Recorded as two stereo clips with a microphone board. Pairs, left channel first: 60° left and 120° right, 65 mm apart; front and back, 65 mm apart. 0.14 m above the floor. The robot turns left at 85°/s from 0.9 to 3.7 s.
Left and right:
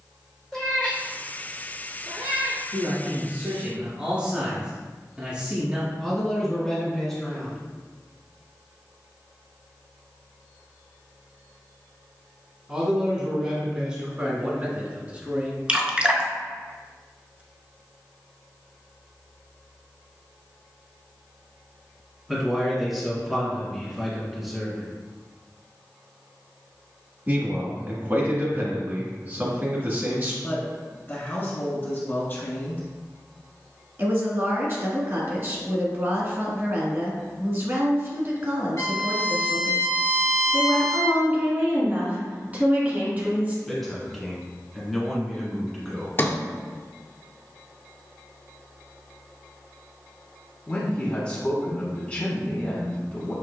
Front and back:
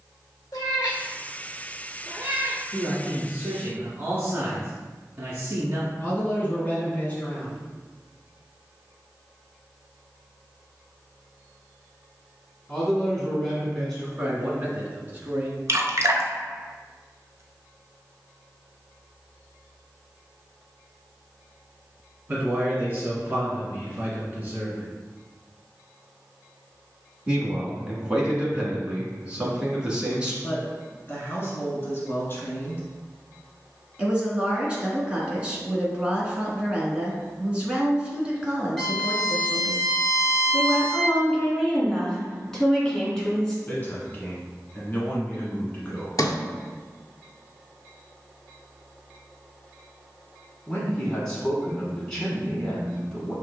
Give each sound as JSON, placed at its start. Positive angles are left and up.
{"t": 0.5, "sound": "a cat meowing", "azimuth_deg": -25, "distance_m": 1.4}
{"t": 2.7, "sound": "a man speaking", "azimuth_deg": -85, "distance_m": 1.3}
{"t": 6.0, "sound": "a man speaking", "azimuth_deg": -20, "distance_m": 1.4}
{"t": 12.7, "sound": "a man speaking", "azimuth_deg": -70, "distance_m": 1.1}
{"t": 14.2, "sound": "a man speaking", "azimuth_deg": -160, "distance_m": 1.2}
{"t": 15.7, "sound": "dripping", "azimuth_deg": 175, "distance_m": 0.6}
{"t": 22.3, "sound": "a man speaking", "azimuth_deg": 160, "distance_m": 1.7}
{"t": 27.3, "sound": "a man speaking", "azimuth_deg": -120, "distance_m": 1.2}
{"t": 30.4, "sound": "a woman speaking", "azimuth_deg": 25, "distance_m": 1.6}
{"t": 34.0, "sound": "a woman speaking", "azimuth_deg": -120, "distance_m": 1.3}
{"t": 38.8, "sound": "a violin", "azimuth_deg": 85, "distance_m": 0.9}
{"t": 40.5, "sound": "a woman speaking", "azimuth_deg": -80, "distance_m": 1.9}
{"t": 43.7, "sound": "a man speaking", "azimuth_deg": -25, "distance_m": 1.4}
{"t": 46.2, "sound": "a sliding door", "azimuth_deg": 10, "distance_m": 0.6}
{"t": 50.7, "sound": "a man speaking", "azimuth_deg": 55, "distance_m": 1.0}